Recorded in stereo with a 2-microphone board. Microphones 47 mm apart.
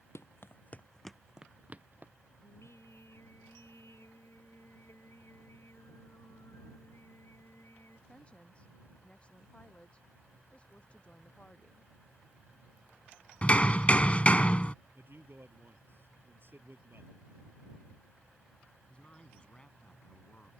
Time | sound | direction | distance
0.1 | running footsteps | 65° left (ahead or behind) | ?
2.4 | singing | 75° left (ahead or behind) | ?
8.1 | a woman speaking | 25° left (ahead or behind) | ?
13.4 | hammering | 30° left (ahead or behind) | ?
14.9 | a man speaking | 55° right (ahead or behind) | ?
18.9 | a man speaking | 25° left (ahead or behind) | ?